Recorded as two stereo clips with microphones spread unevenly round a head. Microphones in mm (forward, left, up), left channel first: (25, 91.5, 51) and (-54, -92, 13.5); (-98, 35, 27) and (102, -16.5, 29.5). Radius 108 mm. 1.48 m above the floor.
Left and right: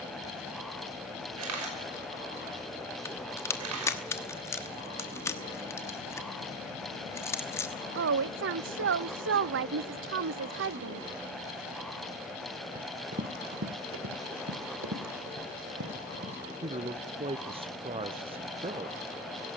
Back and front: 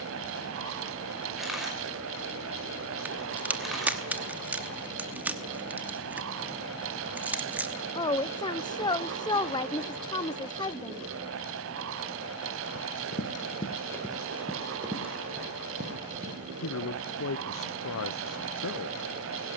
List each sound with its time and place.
1.4 s a camera shutter: 105° right, 6 m
3.0 s a crack: 55° left, 0.9 m
8.0 s a woman speaking: 125° right, 0.8 m
12.8 s running footsteps: straight behind, 2.5 m; by 16.5 s 65° right, 5 m
16.6 s a man speaking: 175° right, 0.9 m